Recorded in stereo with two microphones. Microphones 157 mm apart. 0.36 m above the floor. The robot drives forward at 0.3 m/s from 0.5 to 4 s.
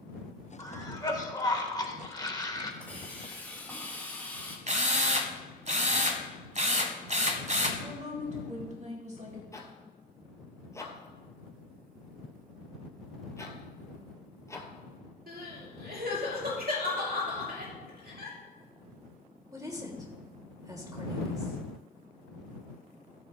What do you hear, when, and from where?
0.6 s a cough: 25° left (ahead or behind), 1.1 m
2.8 s a hiss: 10° left (ahead or behind), 2.5 m
4.7 s a drill: 50° right (ahead or behind), 1.0 m
7.8 s a woman speaking: 50° right (ahead or behind), 2.5 m
9.5 s a zipper: 20° left (ahead or behind), 1.2 m
15.3 s crying: 80° right, 3.5 m
19.5 s a woman speaking: 25° right (ahead or behind), 1.4 m